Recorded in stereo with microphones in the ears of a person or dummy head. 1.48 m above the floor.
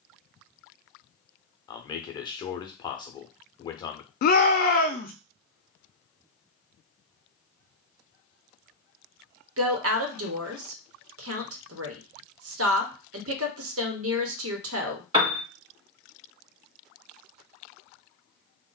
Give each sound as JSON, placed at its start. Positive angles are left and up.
{"t": 1.7, "sound": "a man speaking", "side_deg": 30, "distance_m": 0.6}
{"t": 4.2, "sound": "a shout", "side_deg": 55, "distance_m": 0.5}
{"t": 9.6, "sound": "a woman speaking", "side_deg": -80, "distance_m": 0.9}
{"t": 15.1, "sound": "a piano", "side_deg": -30, "distance_m": 1.1}